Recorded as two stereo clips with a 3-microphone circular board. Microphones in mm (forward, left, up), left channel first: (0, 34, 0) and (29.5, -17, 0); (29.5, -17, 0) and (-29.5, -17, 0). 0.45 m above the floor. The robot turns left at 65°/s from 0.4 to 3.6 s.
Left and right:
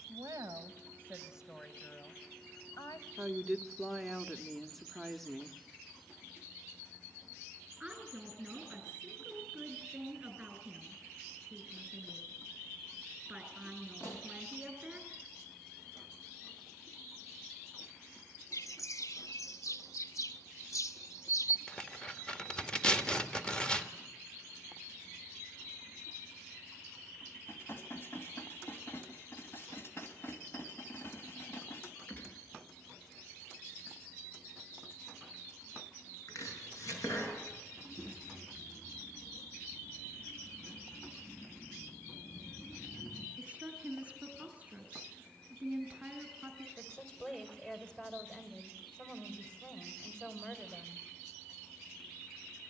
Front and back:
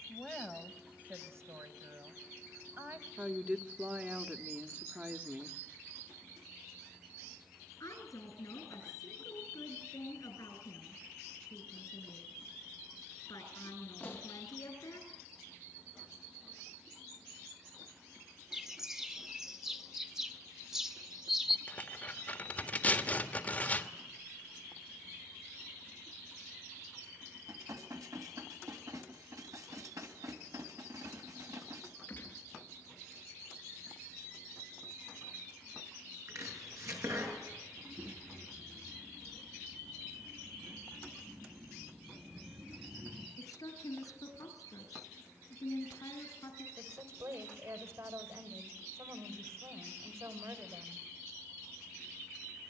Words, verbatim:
Well, said the Story Girl, I... How you did fly out at me and surprise me. I don't know a single good thing about him, she continued, but I know plenty of bad. Struck him as preposterous. The entire population... With such blades, ere this battle is ended, someone will be slain, and so murder them.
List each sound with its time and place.
0.1 s a woman speaking: 75° right, 2.5 m; by 3.1 s 110° left, 2.5 m
3.2 s a woman speaking: 130° right, 1.1 m; by 5.6 s 160° right, 1.1 m
7.8 s a woman speaking: 15° left, 6 m
14.0 s a pop: 70° left, 3.5 m
18.5 s a bird: 100° left, 0.7 m
21.7 s tearing paper: 50° left, 1.6 m
27.5 s dishes clattering: 165° left, 2.5 m
32.1 s a gunshot: 60° left, 4 m
36.3 s chopping: 145° left, 6.5 m
37.7 s a child speaking: 165° left, 2.5 m
43.4 s a woman speaking: 10° left, 4 m
46.8 s a woman speaking: 165° right, 2.5 m